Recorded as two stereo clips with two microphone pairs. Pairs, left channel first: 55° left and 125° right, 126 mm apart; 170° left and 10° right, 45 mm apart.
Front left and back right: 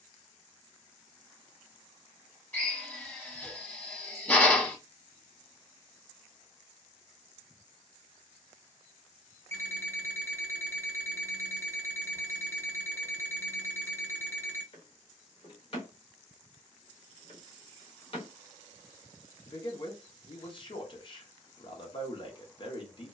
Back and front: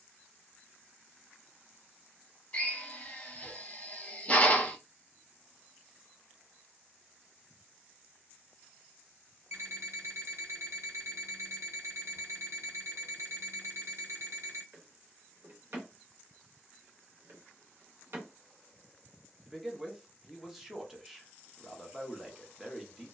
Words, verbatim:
To begin with, he was shortish, rather bow-legged, very deep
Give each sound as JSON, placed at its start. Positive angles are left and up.
{"t": 2.5, "sound": "a drill", "azimuth_deg": 125, "distance_m": 1.0}
{"t": 9.5, "sound": "an alarm clock", "azimuth_deg": -20, "distance_m": 0.7}
{"t": 14.7, "sound": "a drawer", "azimuth_deg": 10, "distance_m": 0.9}
{"t": 19.5, "sound": "a man speaking", "azimuth_deg": 65, "distance_m": 0.7}